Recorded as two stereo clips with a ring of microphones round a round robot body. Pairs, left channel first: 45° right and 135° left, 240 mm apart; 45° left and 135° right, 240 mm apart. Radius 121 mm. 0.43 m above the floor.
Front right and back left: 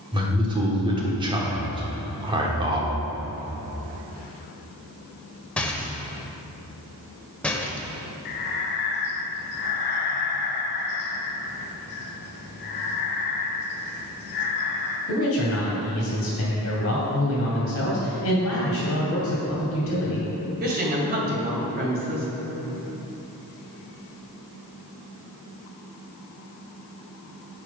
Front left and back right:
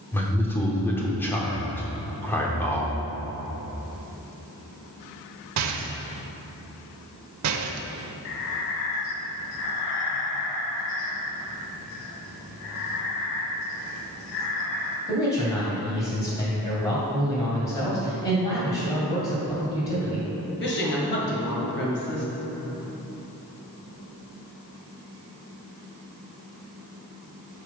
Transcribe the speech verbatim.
"My little, little child!" cried Bob. The rich are not obviously spending their wealth ruling on themselves and lavish it on books of public utility. Fishing and hunting on the premises.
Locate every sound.
0.1 s a man speaking: 110° left, 1.1 m
5.6 s a rattle: 130° right, 0.6 m
8.2 s breathing: 5° left, 1.1 m
15.1 s a man speaking: 20° right, 2.5 m
20.6 s a woman speaking: 85° left, 2.0 m